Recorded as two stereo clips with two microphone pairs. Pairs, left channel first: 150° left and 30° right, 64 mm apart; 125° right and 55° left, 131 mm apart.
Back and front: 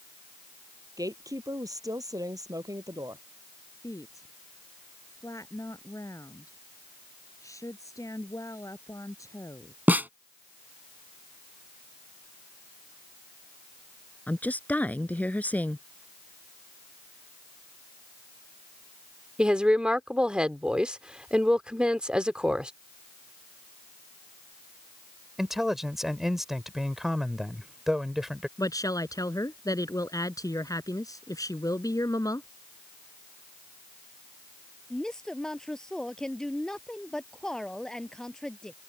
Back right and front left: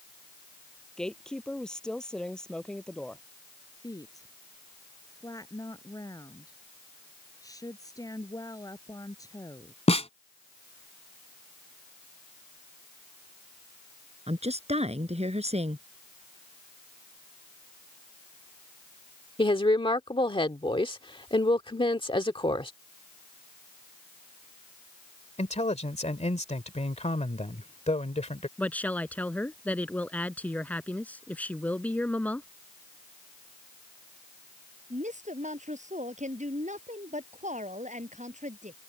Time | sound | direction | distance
1.0 | a woman speaking | 40° right | ?
3.8 | a woman speaking | 170° left | ?
9.9 | a snare drum | 90° right | ?
14.3 | a woman speaking | 85° left | ?
19.4 | a woman speaking | 100° right | ?
25.4 | a man speaking | 115° right | ?
28.6 | a woman speaking | 155° left | ?
34.9 | a woman speaking | 70° left | ?